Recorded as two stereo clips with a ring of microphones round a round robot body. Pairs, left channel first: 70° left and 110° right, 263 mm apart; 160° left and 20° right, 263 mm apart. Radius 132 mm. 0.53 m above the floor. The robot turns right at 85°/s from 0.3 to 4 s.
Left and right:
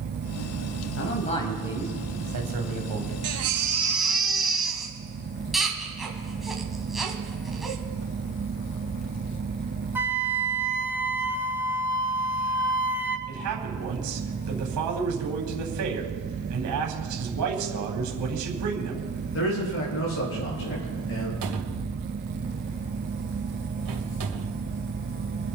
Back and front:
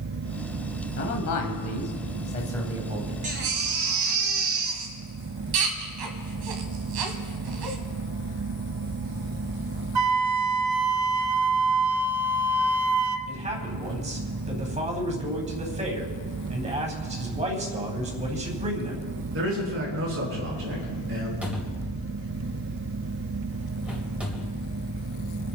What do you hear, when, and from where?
0.9 s a man speaking: 105° left, 3 m; by 3.1 s 70° right, 3 m
3.2 s a baby crying: 90° right, 2 m; by 7.8 s 25° right, 2 m
9.9 s a flute: 30° right, 1.0 m
13.3 s a man speaking: 90° right, 4 m
19.3 s a man speaking: 25° left, 6.5 m
21.4 s a cupboard door: 110° right, 2.5 m